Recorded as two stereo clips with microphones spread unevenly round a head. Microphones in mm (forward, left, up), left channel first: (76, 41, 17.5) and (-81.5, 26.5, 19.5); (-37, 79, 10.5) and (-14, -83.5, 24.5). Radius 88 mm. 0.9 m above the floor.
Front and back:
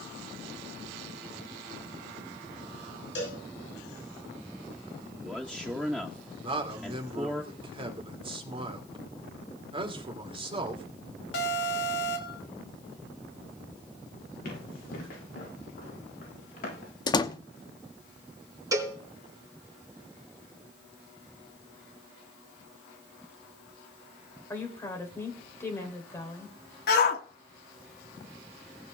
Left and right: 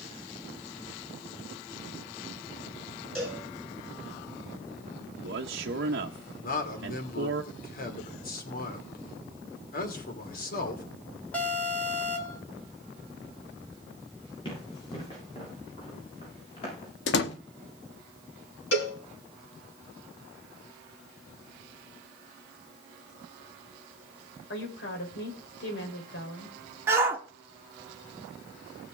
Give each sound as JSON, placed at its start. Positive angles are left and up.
{"t": 3.1, "sound": "a cowbell", "azimuth_deg": 10, "distance_m": 5.5}
{"t": 5.1, "sound": "a man speaking", "azimuth_deg": -90, "distance_m": 0.8}
{"t": 6.4, "sound": "a man speaking", "azimuth_deg": 130, "distance_m": 2.5}
{"t": 11.3, "sound": "an alarm", "azimuth_deg": 15, "distance_m": 1.9}
{"t": 14.4, "sound": "running footsteps", "azimuth_deg": 35, "distance_m": 9.5}
{"t": 17.1, "sound": "a door slam", "azimuth_deg": 70, "distance_m": 1.0}
{"t": 18.7, "sound": "a cowbell", "azimuth_deg": 115, "distance_m": 5.0}
{"t": 24.5, "sound": "a woman speaking", "azimuth_deg": 80, "distance_m": 3.5}
{"t": 26.9, "sound": "a shout", "azimuth_deg": -5, "distance_m": 1.3}